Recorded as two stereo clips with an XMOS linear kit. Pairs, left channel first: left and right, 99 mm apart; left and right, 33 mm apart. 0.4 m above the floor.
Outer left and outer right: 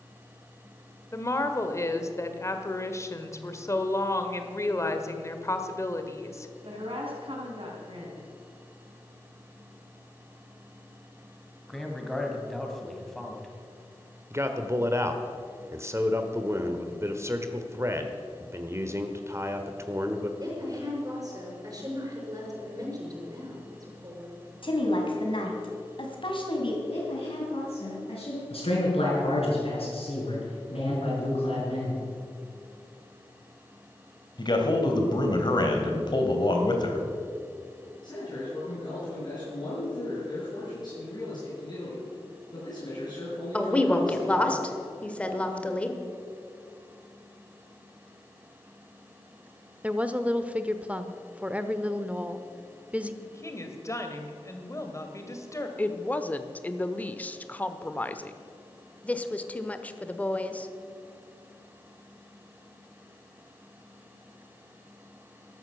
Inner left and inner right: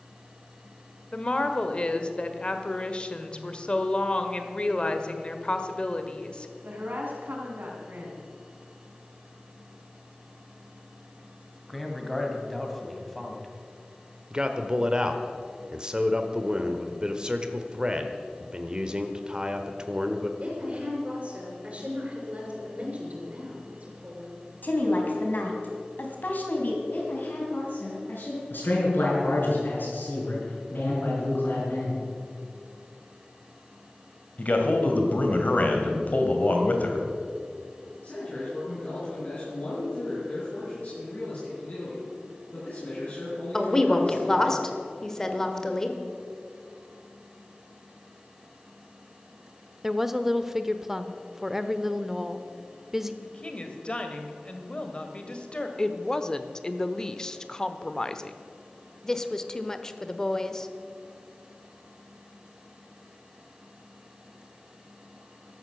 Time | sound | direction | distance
1.1 | a woman speaking | 30° left (ahead or behind) | 1.3 m
6.6 | a woman speaking | 60° right (ahead or behind) | 4 m
11.7 | a man speaking | centre (ahead or behind) | 2.5 m
14.3 | a man speaking | 25° right (ahead or behind) | 1.2 m
20.4 | a woman speaking | 40° right (ahead or behind) | 6.5 m
24.6 | a woman speaking | 55° left (ahead or behind) | 3 m
26.9 | a woman speaking | 70° left (ahead or behind) | 3 m
28.5 | a man speaking | 70° left (ahead or behind) | 6 m
34.4 | a man speaking | 45° left (ahead or behind) | 2.5 m
38.0 | a man speaking | 45° left (ahead or behind) | 6 m
43.5 | a woman speaking | 10° left (ahead or behind) | 1.5 m
49.8 | a woman speaking | 15° right (ahead or behind) | 0.8 m
53.2 | a woman speaking | 30° left (ahead or behind) | 1.8 m
55.8 | a woman speaking | 15° left (ahead or behind) | 0.7 m
59.0 | a woman speaking | 15° left (ahead or behind) | 0.9 m